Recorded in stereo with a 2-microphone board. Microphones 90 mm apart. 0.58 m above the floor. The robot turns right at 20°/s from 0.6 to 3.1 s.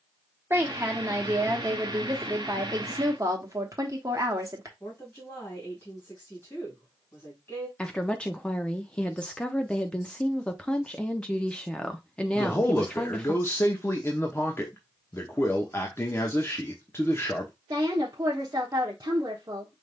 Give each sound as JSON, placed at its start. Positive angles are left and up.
{"t": 0.5, "sound": "a woman speaking", "azimuth_deg": -135, "distance_m": 1.2}
{"t": 4.8, "sound": "a woman speaking", "side_deg": 25, "distance_m": 3.0}
{"t": 7.8, "sound": "a woman speaking", "side_deg": 10, "distance_m": 0.7}
{"t": 12.3, "sound": "a man speaking", "side_deg": 30, "distance_m": 0.9}
{"t": 17.7, "sound": "a woman speaking", "side_deg": -40, "distance_m": 1.0}